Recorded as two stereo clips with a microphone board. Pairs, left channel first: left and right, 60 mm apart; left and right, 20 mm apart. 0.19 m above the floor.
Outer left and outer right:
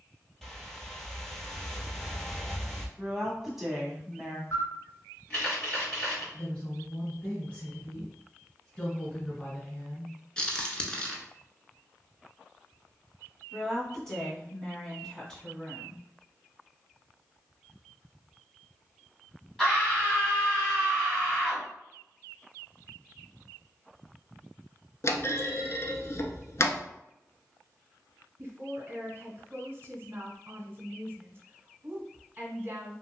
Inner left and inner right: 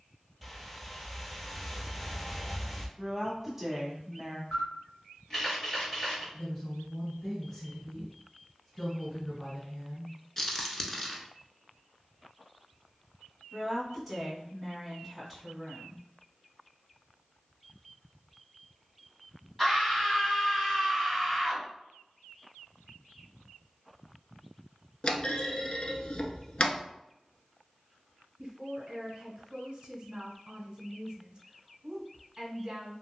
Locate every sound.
0.4 s a whoosh: 5° left (ahead or behind), 0.7 m
3.0 s a woman speaking: 5° right (ahead or behind), 1.0 m
4.5 s a camera shutter: 30° left (ahead or behind), 2.0 m
6.3 s a woman speaking: 10° left (ahead or behind), 1.6 m
10.4 s a crack: 15° left (ahead or behind), 0.6 m
13.5 s a woman speaking: 10° left (ahead or behind), 1.4 m
19.6 s a scream: 5° left (ahead or behind), 1.4 m
25.0 s a clunk: 55° left (ahead or behind), 0.6 m
28.4 s a woman speaking: 35° right (ahead or behind), 1.2 m